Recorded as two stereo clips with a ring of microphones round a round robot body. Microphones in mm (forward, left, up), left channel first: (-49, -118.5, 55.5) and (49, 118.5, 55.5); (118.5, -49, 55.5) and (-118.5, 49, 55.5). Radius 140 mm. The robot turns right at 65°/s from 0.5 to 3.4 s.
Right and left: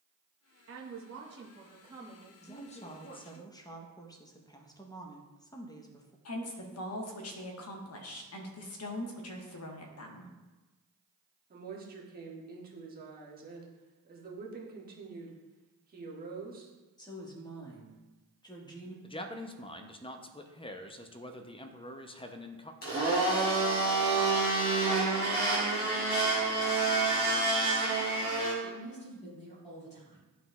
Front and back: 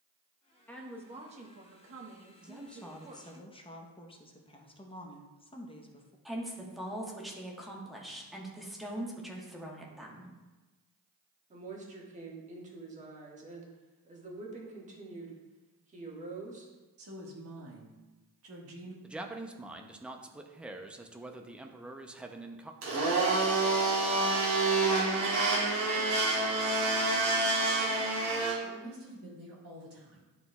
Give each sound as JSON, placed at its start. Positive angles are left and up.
{"t": 0.7, "sound": "a woman speaking", "azimuth_deg": 55, "distance_m": 1.1}
{"t": 2.4, "sound": "a woman speaking", "azimuth_deg": -120, "distance_m": 0.8}
{"t": 6.2, "sound": "a woman speaking", "azimuth_deg": -115, "distance_m": 1.1}
{"t": 11.5, "sound": "a woman speaking", "azimuth_deg": 105, "distance_m": 1.4}
{"t": 17.0, "sound": "a woman speaking", "azimuth_deg": 175, "distance_m": 1.4}
{"t": 19.0, "sound": "a man speaking", "azimuth_deg": -125, "distance_m": 0.5}
{"t": 22.8, "sound": "a blender", "azimuth_deg": -165, "distance_m": 2.0}
{"t": 28.6, "sound": "a woman speaking", "azimuth_deg": -175, "distance_m": 3.0}